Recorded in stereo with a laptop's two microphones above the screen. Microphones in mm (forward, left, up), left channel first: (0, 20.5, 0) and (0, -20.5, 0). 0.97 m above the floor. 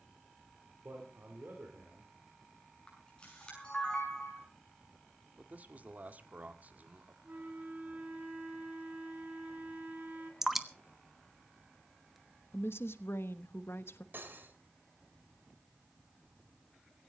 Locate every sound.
0.8 s a man speaking: 55° right (ahead or behind), 3 m
2.9 s a camera shutter: 20° left (ahead or behind), 6.5 m
5.4 s a man speaking: 40° right (ahead or behind), 2.0 m
7.2 s a flute: 50° right (ahead or behind), 3 m
10.4 s dripping: 5° right (ahead or behind), 0.9 m
12.5 s a woman speaking: 70° left (ahead or behind), 1.1 m
14.1 s cutlery clinking: 50° right (ahead or behind), 2.5 m